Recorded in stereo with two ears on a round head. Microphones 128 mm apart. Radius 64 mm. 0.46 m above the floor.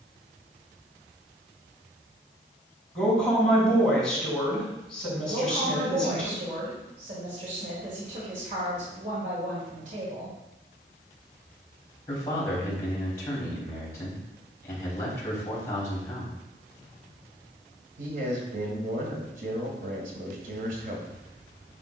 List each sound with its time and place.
3.0 s a woman speaking: 10° left (ahead or behind), 4 m
5.3 s a woman speaking: 60° right (ahead or behind), 2.5 m
12.1 s a man speaking: 20° left (ahead or behind), 3.5 m
18.0 s a man speaking: 65° right (ahead or behind), 2 m